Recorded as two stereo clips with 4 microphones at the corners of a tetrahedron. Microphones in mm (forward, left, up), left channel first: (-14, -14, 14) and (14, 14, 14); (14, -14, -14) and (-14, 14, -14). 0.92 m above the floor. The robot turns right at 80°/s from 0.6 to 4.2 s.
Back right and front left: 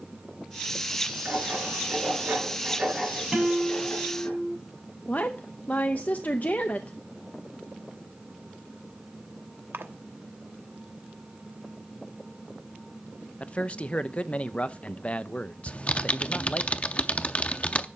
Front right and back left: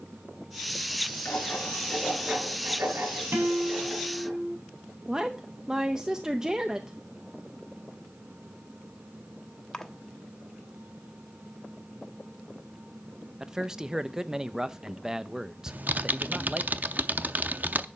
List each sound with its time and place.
1.2 s writing: 15° right, 4.5 m; by 4.3 s 140° right, 4.5 m
3.3 s a guitar: 115° left, 6 m; by 4.5 s 175° right, 6 m
5.1 s a woman speaking: 160° right, 0.7 m
9.7 s a splash: 30° left, 1.0 m
13.4 s a man speaking: 165° right, 0.6 m
15.7 s typing on a keyboard: 170° left, 0.6 m